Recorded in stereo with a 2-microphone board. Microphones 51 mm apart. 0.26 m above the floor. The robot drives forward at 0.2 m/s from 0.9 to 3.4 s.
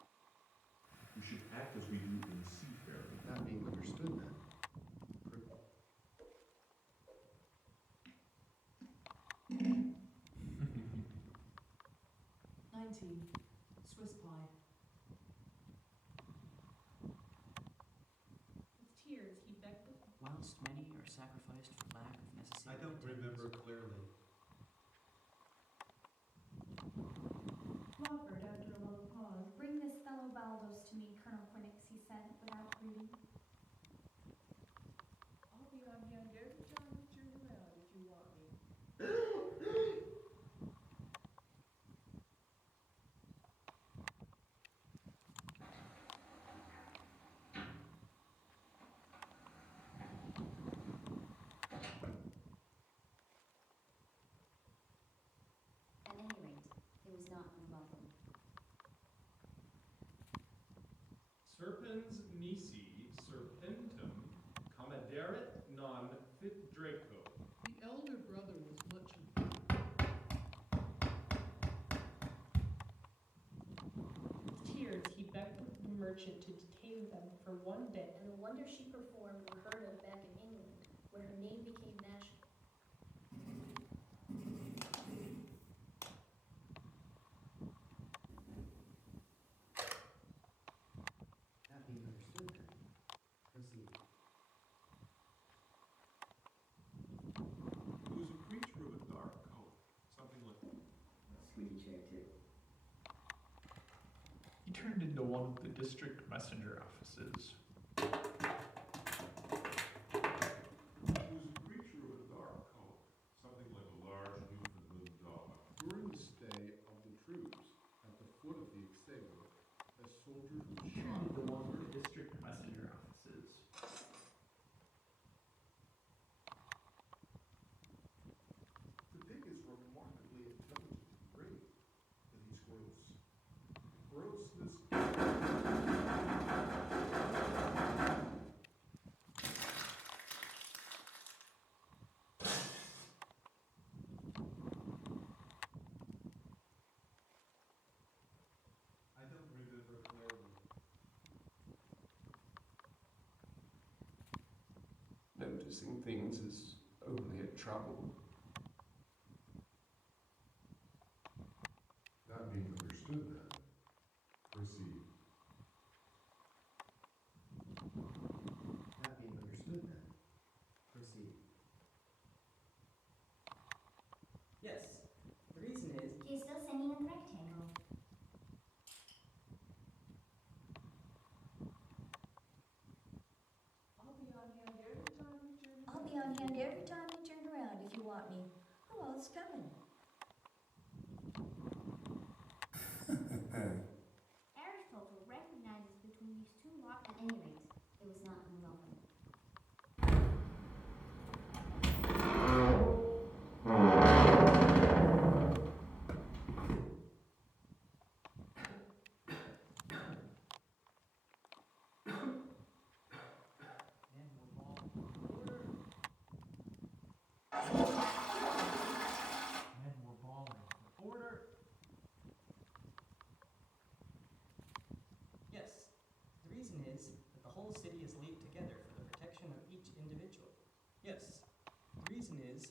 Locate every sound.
1.1 s a man speaking: 65° left (ahead or behind), 3 m; by 3.1 s 70° left (ahead or behind), 3 m
3.2 s a man speaking: 20° left (ahead or behind), 1.0 m
5.5 s a whoosh: 5° right (ahead or behind), 3 m
8.1 s scissors: 25° left (ahead or behind), 1.1 m
10.3 s laughter: 10° left (ahead or behind), 1.0 m
12.7 s a woman speaking: 5° left (ahead or behind), 2.0 m
18.8 s a woman speaking: centre (ahead or behind), 2 m
20.2 s a man speaking: 20° right (ahead or behind), 0.9 m
22.7 s a man speaking: 15° right (ahead or behind), 1.2 m
28.0 s a woman speaking: 35° left (ahead or behind), 2 m
29.6 s a woman speaking: 25° left (ahead or behind), 1.8 m
35.5 s a woman speaking: 25° right (ahead or behind), 2 m
39.0 s breathing: 30° left (ahead or behind), 1.5 m
45.6 s a sliding door: 20° left (ahead or behind), 1.6 m
52.0 s a thud: 60° left (ahead or behind), 3 m
56.1 s a woman speaking: 20° left (ahead or behind), 1.5 m
61.5 s a man speaking: 10° right (ahead or behind), 3 m
67.6 s a woman speaking: 10° left (ahead or behind), 1.1 m
69.4 s hammering: 35° left (ahead or behind), 1.0 m
74.5 s a woman speaking: 15° right (ahead or behind), 1.4 m
78.2 s a woman speaking: 30° right (ahead or behind), 1.0 m
83.3 s writing: 10° right (ahead or behind), 3.5 m
84.8 s a crack: 70° left (ahead or behind), 0.6 m
88.3 s a camera shutter: 45° right (ahead or behind), 0.6 m
91.7 s a man speaking: 5° left (ahead or behind), 2 m
98.1 s a man speaking: 5° right (ahead or behind), 2 m
100.6 s a squeak: 20° right (ahead or behind), 2 m
104.7 s a man speaking: 15° left (ahead or behind), 1.0 m
108.0 s a rattle: 5° left (ahead or behind), 0.6 m
111.3 s a man speaking: 35° left (ahead or behind), 2 m
115.8 s a man speaking: 30° right (ahead or behind), 1.6 m
120.9 s a man speaking: 55° left (ahead or behind), 1.5 m
123.7 s a drawer: 15° right (ahead or behind), 0.7 m
129.1 s a man speaking: 55° left (ahead or behind), 3 m
134.9 s knocking: 5° left (ahead or behind), 1.0 m
139.4 s crumpling: 35° left (ahead or behind), 1.0 m
142.4 s breaking glass: 45° left (ahead or behind), 4 m
149.2 s a man speaking: 55° left (ahead or behind), 1.9 m
155.3 s a man speaking: 30° right (ahead or behind), 1.2 m
162.3 s a man speaking: 45° left (ahead or behind), 3 m
169.0 s a man speaking: 65° left (ahead or behind), 2.5 m
174.6 s a man speaking: 40° left (ahead or behind), 3.5 m
176.2 s a woman speaking: 5° right (ahead or behind), 2 m
178.9 s crushing: 30° left (ahead or behind), 3.5 m
184.0 s a woman speaking: 15° left (ahead or behind), 3.5 m
185.9 s a woman speaking: 15° right (ahead or behind), 1.2 m
192.7 s laughter: 25° left (ahead or behind), 1.1 m
194.6 s a woman speaking: 25° left (ahead or behind), 1.3 m
197.1 s a woman speaking: 10° right (ahead or behind), 1.5 m
200.0 s a door slam: 25° left (ahead or behind), 1.2 m
206.1 s a thud: centre (ahead or behind), 1.9 m
208.6 s a cough: 5° left (ahead or behind), 2.5 m
214.1 s a man speaking: 20° left (ahead or behind), 1.0 m
217.5 s a toilet flushing: 20° left (ahead or behind), 1.0 m
219.7 s a man speaking: 35° right (ahead or behind), 1.2 m
225.5 s a man speaking: 15° right (ahead or behind), 1.2 m
231.0 s a man speaking: centre (ahead or behind), 0.9 m